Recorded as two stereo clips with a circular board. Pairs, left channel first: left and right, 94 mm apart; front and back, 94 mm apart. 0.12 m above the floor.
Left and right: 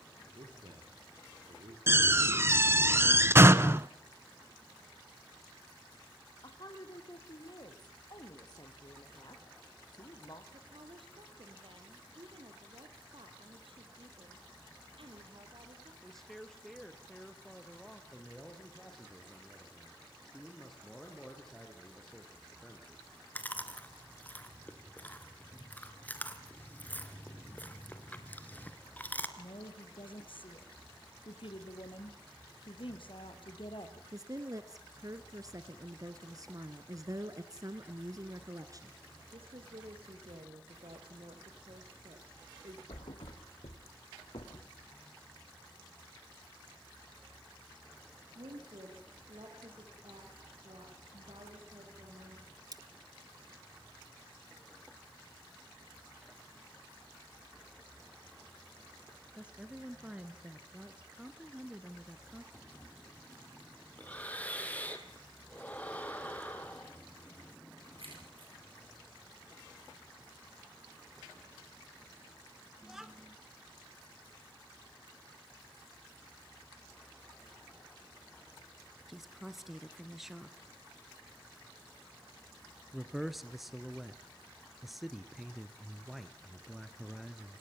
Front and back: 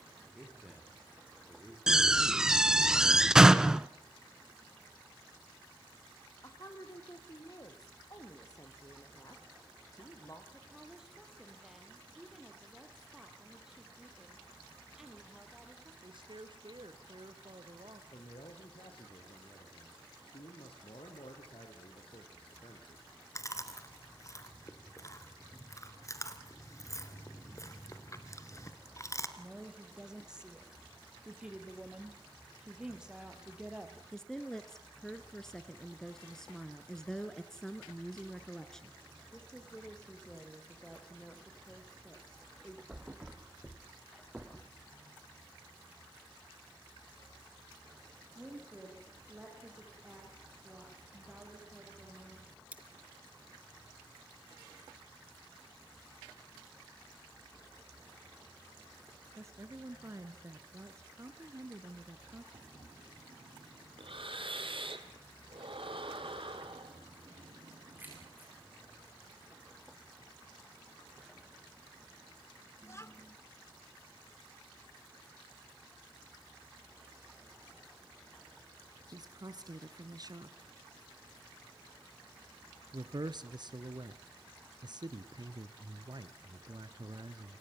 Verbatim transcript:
hundred fifty years, only a century and a half. Two multiple discussions then, even as the red spot on his cheek deepened. And he held out his hand. They stare, stare, stare farther off than the elven passengers on the other hand. Soon must more and more decidedly the surface of the premises. No, he doesn't see it, repeated the woman. He thinks I ought to get up. His thin lips curved for a second in the ghost of a smile, as though at some amusing recollection. This was little Suzanne was about to note the close step. Winfield leapt as a cat, walked, and bowed his head down. Thus everyone finds that what comprehended under that concept. He's prostrated from the shock. Reverse of the silhouette. A city painted in white on a black horizon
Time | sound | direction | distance
0.3 | a man speaking | 90° right | 6.5 m
1.9 | a door slam | 105° right | 0.8 m
6.4 | a woman speaking | 50° left | 4 m
10.5 | a woman speaking | 95° right | 4 m
16.0 | a woman speaking | 175° left | 2.5 m
18.1 | a man speaking | 5° left | 4 m
23.4 | chewing | 30° left | 2.0 m
29.4 | a woman speaking | 100° left | 3.5 m
34.1 | a woman speaking | 80° right | 1.3 m
39.3 | a woman speaking | 85° right | 4.5 m
42.9 | a thud | 100° left | 4 m
48.4 | a woman speaking | 100° right | 7 m
52.7 | cutlery clinking | 110° right | 0.9 m
59.4 | a woman speaking | 160° right | 1.5 m
62.5 | breathing | 165° left | 2.5 m
68.0 | keys jangling | 110° right | 7 m
72.8 | a child speaking | 10° right | 1.0 m
79.1 | a woman speaking | straight behind | 1.7 m
82.9 | a man speaking | straight behind | 1.6 m